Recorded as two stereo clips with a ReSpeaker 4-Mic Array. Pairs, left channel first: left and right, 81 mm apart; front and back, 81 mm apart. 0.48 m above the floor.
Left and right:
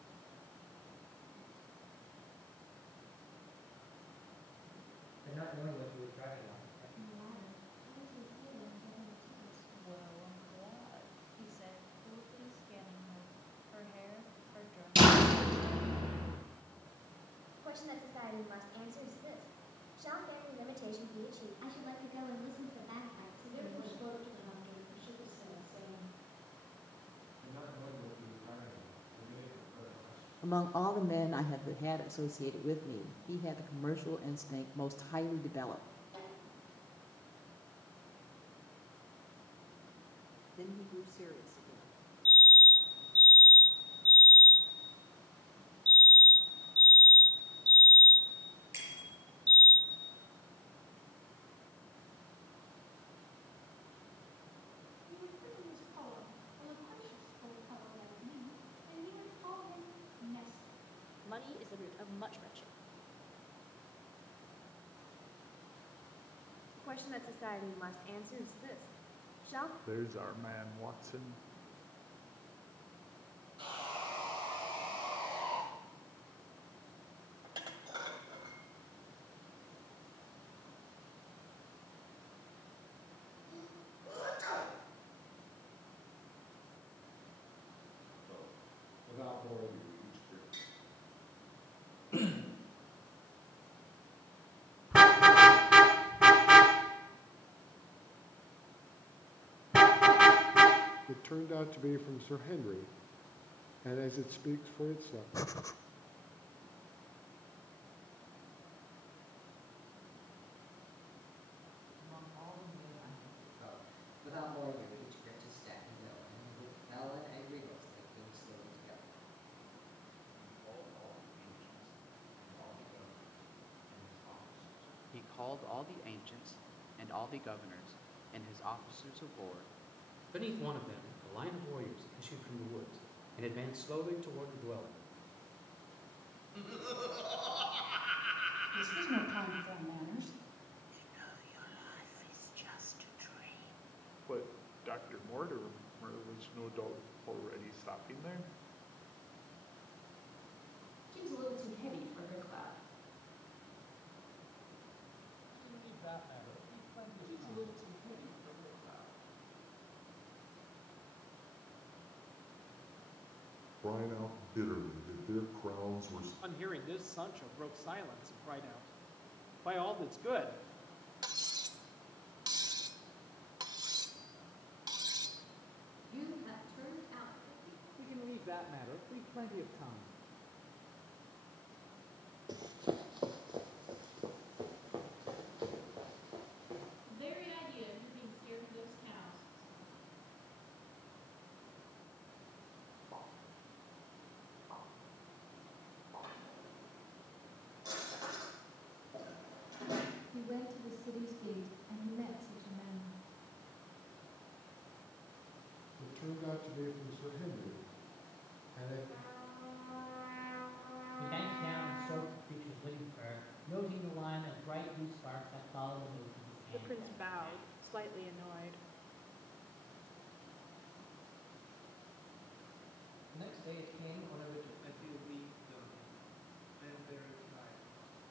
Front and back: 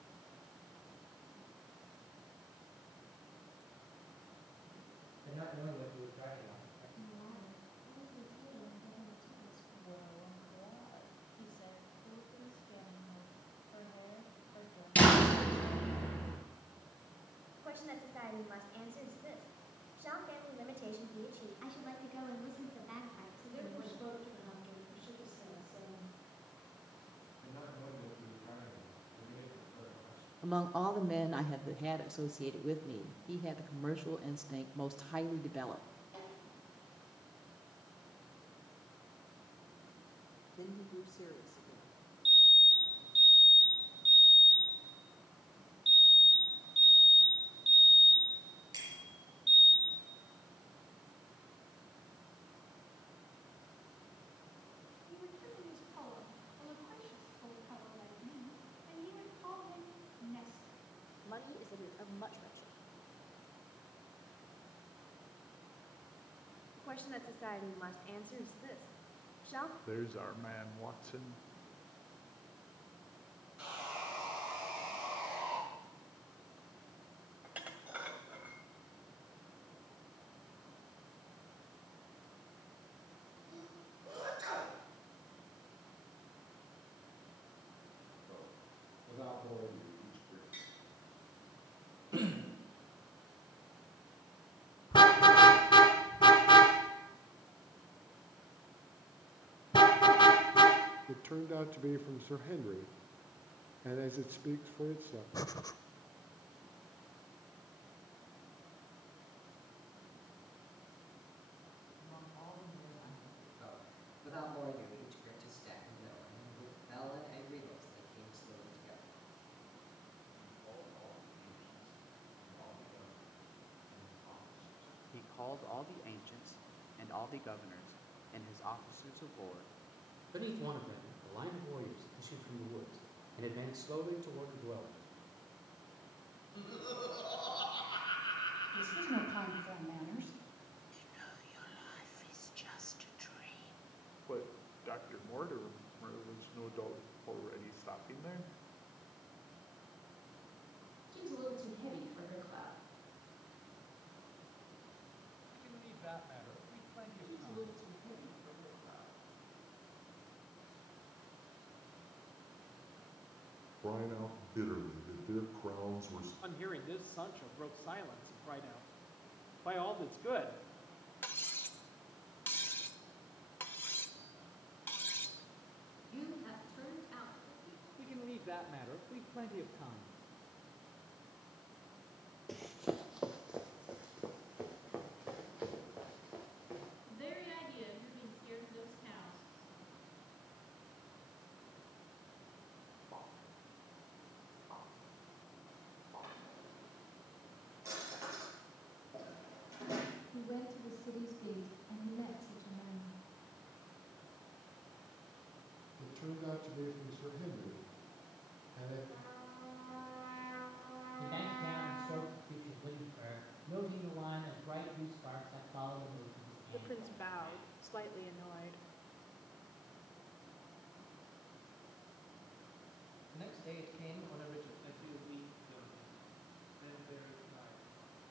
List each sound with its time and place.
5.2 s a man speaking: 165° left, 5.5 m; by 6.8 s 175° left, 7 m
7.0 s a woman speaking: 20° right, 3.5 m
9.7 s a woman speaking: straight ahead, 2 m
14.9 s a door slam: 70° right, 5 m
17.6 s a woman speaking: 115° right, 2.5 m
21.6 s a woman speaking: 100° right, 4.5 m
23.4 s a woman speaking: 100° right, 8 m
27.4 s a man speaking: 55° right, 5 m
30.4 s a woman speaking: 105° left, 1.0 m
36.1 s a snare drum: 115° right, 8 m
40.6 s a woman speaking: 20° left, 1.1 m
42.2 s a fire alarm: 95° right, 5 m
48.7 s a bicycle bell: 145° right, 6 m
55.1 s a woman speaking: 100° right, 4.5 m
61.2 s a woman speaking: 10° left, 1.2 m
66.8 s a woman speaking: 50° left, 1.2 m
69.8 s a man speaking: 70° right, 0.9 m
73.6 s sawing: 105° right, 8.5 m
77.4 s dishes clattering: 110° right, 1.8 m
83.5 s a sneeze: 145° left, 6 m
88.3 s a man speaking: 175° right, 8.5 m
90.5 s tapping: 110° right, 5 m
92.1 s throat clearing: 145° left, 2 m
94.9 s a car horn: 10° right, 2 m
101.1 s a man speaking: 140° left, 0.9 m
105.3 s breathing: 40° left, 0.6 m
112.0 s a woman speaking: 35° right, 3.5 m
113.6 s a man speaking: 95° right, 6 m
120.3 s a man speaking: 170° right, 9 m
125.1 s a man speaking: 25° left, 0.8 m
130.3 s a man speaking: 165° right, 2 m
136.6 s laughter: 10° right, 3 m
138.7 s a woman speaking: 120° right, 3 m
140.9 s whispering: 70° right, 0.7 m
144.3 s a man speaking: 20° left, 1.2 m
151.1 s a woman speaking: 165° left, 4.5 m
155.5 s a man speaking: 100° left, 2.5 m
157.2 s a woman speaking: 140° right, 5 m
163.8 s a man speaking: 135° right, 1.7 m
166.4 s a man speaking: 30° right, 1.2 m
171.2 s cutlery clinking: 60° right, 0.5 m
176.1 s a woman speaking: 85° right, 5.5 m
178.0 s a man speaking: 115° right, 1.0 m
182.5 s running footsteps: 85° right, 0.7 m; by 186.9 s 110° right, 4.5 m
187.1 s a woman speaking: 80° right, 5.5 m
193.1 s a pop: 145° right, 3.5 m
196.2 s a drawer: 125° right, 7 m
200.3 s a woman speaking: 45° right, 3 m
206.0 s a man speaking: 160° left, 4 m
209.1 s a trumpet: 160° left, 5 m
211.2 s a man speaking: 160° left, 3 m
216.7 s a woman speaking: 35° right, 1.2 m
223.3 s a man speaking: 85° right, 3.5 m
224.8 s a man speaking: 165° right, 8.5 m